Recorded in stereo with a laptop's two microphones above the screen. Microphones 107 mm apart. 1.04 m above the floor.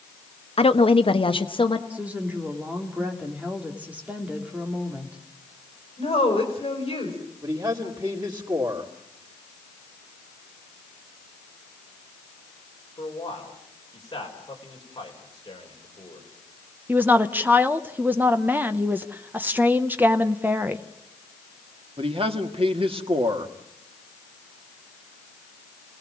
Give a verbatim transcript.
I don't know anybody I should so much. Susan drew a long breath and held it suspended for a moment. No, it's no use. But he hasn't paid his score. For a while, he sat puffing his pipe and staring at the board. He was not a child, he was not a man, he was a strange gammon fairy. But he hasn't paid his score.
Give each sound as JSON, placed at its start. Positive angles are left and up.
{"t": 0.6, "sound": "a woman speaking", "side_deg": 65, "distance_m": 0.7}
{"t": 1.9, "sound": "a woman speaking", "side_deg": -15, "distance_m": 1.9}
{"t": 6.0, "sound": "a woman speaking", "side_deg": 60, "distance_m": 4.5}
{"t": 7.4, "sound": "a man speaking", "side_deg": -40, "distance_m": 2.5}
{"t": 13.0, "sound": "a man speaking", "side_deg": 45, "distance_m": 4.0}
{"t": 16.9, "sound": "a woman speaking", "side_deg": -15, "distance_m": 0.9}
{"t": 22.0, "sound": "a man speaking", "side_deg": -60, "distance_m": 1.9}